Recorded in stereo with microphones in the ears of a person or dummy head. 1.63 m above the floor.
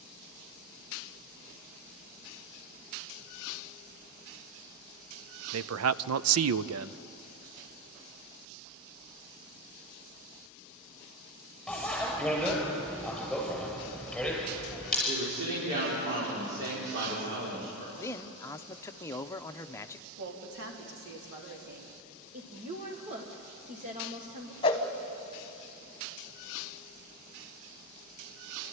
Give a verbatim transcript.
May perhaps not see you again. You want to do it? I'll just go for it. Ready? We were sitting down front on the same side of the house. Then Ozma took me over on her magic. Wolf was happy to see his mother again. If you weren't hooked, he said almost humbly.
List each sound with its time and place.
5.5 s a man speaking: 75° right (ahead or behind), 0.6 m
11.7 s a bicycle bell: centre (ahead or behind), 6 m
15.1 s a woman speaking: 60° right (ahead or behind), 5 m
17.9 s a man speaking: 15° left (ahead or behind), 0.8 m
20.2 s a woman speaking: 65° right (ahead or behind), 3 m
22.3 s a woman speaking: 35° right (ahead or behind), 1.7 m
24.6 s a whoosh: 30° left (ahead or behind), 1.3 m